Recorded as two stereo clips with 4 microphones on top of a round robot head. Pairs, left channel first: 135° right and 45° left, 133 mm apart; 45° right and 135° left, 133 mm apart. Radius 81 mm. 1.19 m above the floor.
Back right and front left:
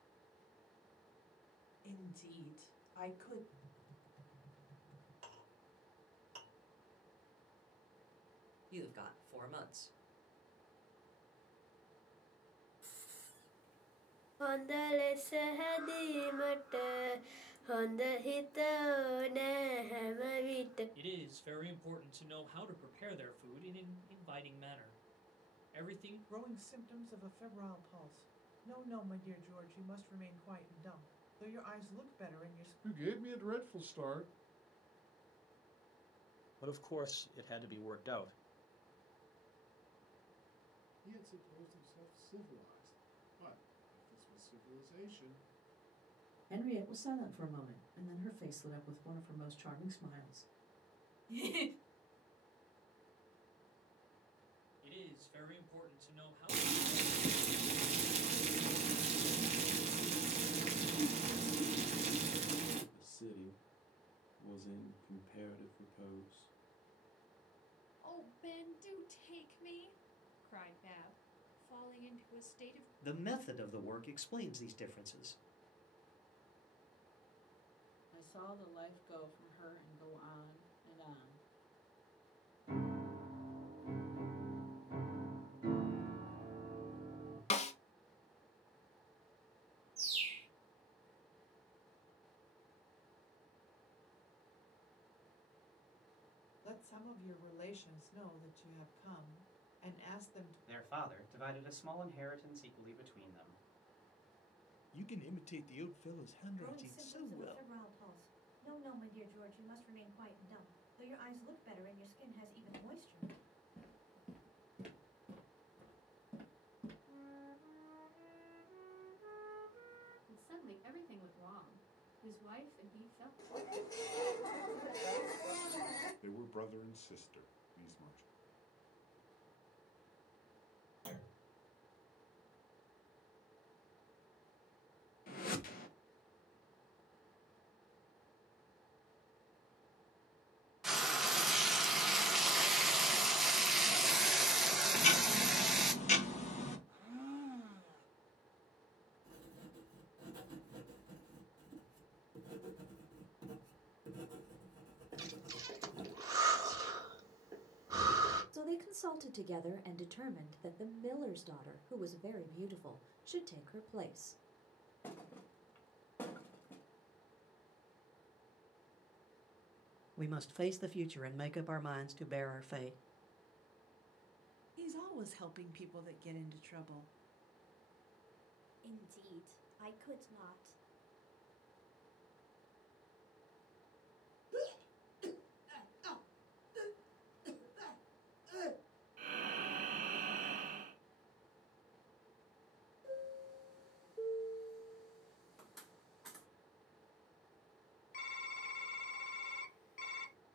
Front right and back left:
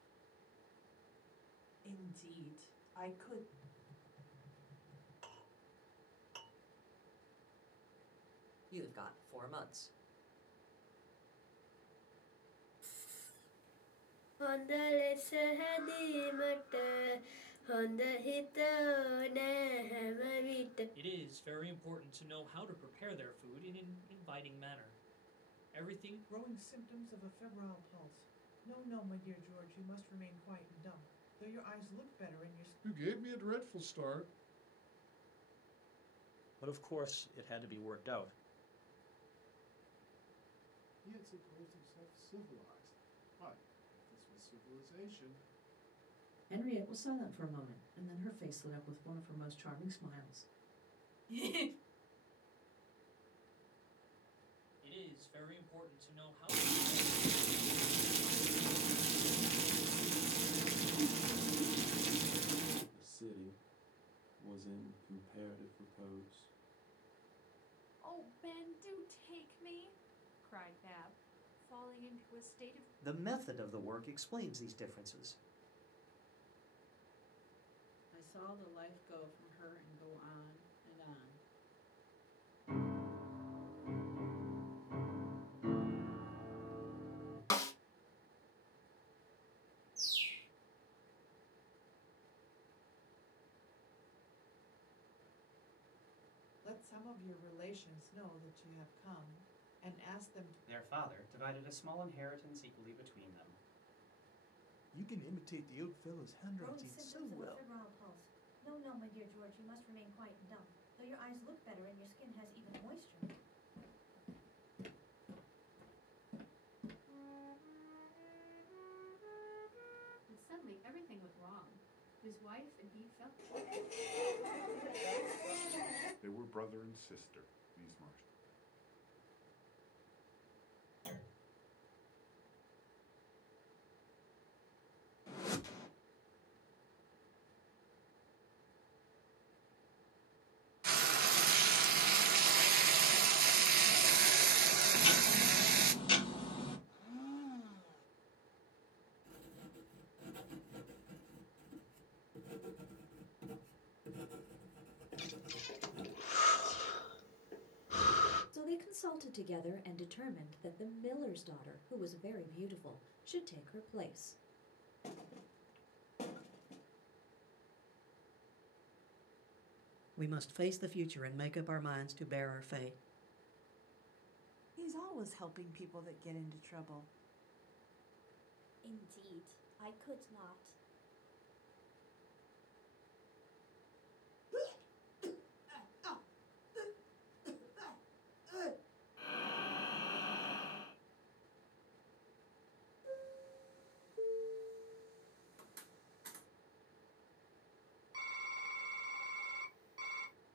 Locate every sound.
1.8 s a woman speaking: 125° right, 1.7 m
3.5 s tapping: 130° right, 1.4 m
5.2 s a clink: 95° left, 2 m
8.7 s a man speaking: 70° left, 1.4 m
12.8 s a hiss: 125° left, 1.9 m
14.4 s singing: 40° right, 0.9 m
20.9 s a man speaking: 95° left, 1.1 m
26.3 s a woman speaking: 40° right, 1.0 m
32.8 s a man speaking: 125° left, 0.8 m
36.6 s a man speaking: 95° right, 0.6 m
41.0 s a man speaking: 70° left, 1.9 m
46.5 s a woman speaking: 115° left, 1.8 m
51.3 s a giggle: 115° left, 2.5 m
54.8 s a man speaking: 80° left, 2 m
56.5 s boiling: 95° left, 0.8 m
62.9 s a man speaking: 165° right, 0.7 m
68.0 s a woman speaking: 120° right, 1.0 m
73.0 s a man speaking: 160° right, 0.8 m
78.1 s a woman speaking: 75° right, 1.1 m
82.7 s a piano: 105° left, 2 m
87.5 s a snare drum: 110° right, 0.8 m
90.0 s a bird: 80° left, 0.9 m
96.6 s a woman speaking: 90° right, 1.6 m
100.7 s a man speaking: 130° left, 1.7 m
104.9 s a man speaking: 110° right, 0.6 m
106.6 s a woman speaking: 80° left, 2.5 m
112.7 s footsteps: 80° right, 1.2 m; by 117.0 s 125° left, 2.5 m
117.1 s a flute: 120° left, 2 m
120.3 s a woman speaking: 115° left, 1.7 m
123.4 s a squeak: 75° right, 0.7 m
126.2 s a man speaking: 125° right, 0.9 m
131.1 s a clunk: 125° left, 2 m
135.3 s a whoosh: 115° right, 0.8 m
140.8 s frying: 135° left, 0.6 m
144.9 s ticking: 100° right, 1.0 m
146.9 s a blender: 15° right, 0.5 m
149.2 s writing: 110° left, 1.6 m
155.1 s breathing: 15° right, 0.7 m
158.5 s a woman speaking: 20° right, 0.8 m
165.0 s a thud: 65° right, 0.6 m
170.2 s a man speaking: 135° left, 0.5 m
174.8 s a woman speaking: 65° left, 0.6 m
178.8 s a woman speaking: 80° left, 1.0 m
184.5 s a shout: 65° left, 1.9 m
189.2 s breathing: 20° left, 0.7 m
193.0 s a chime: 140° left, 1.2 m
198.1 s typing on a keyboard: 165° right, 1.1 m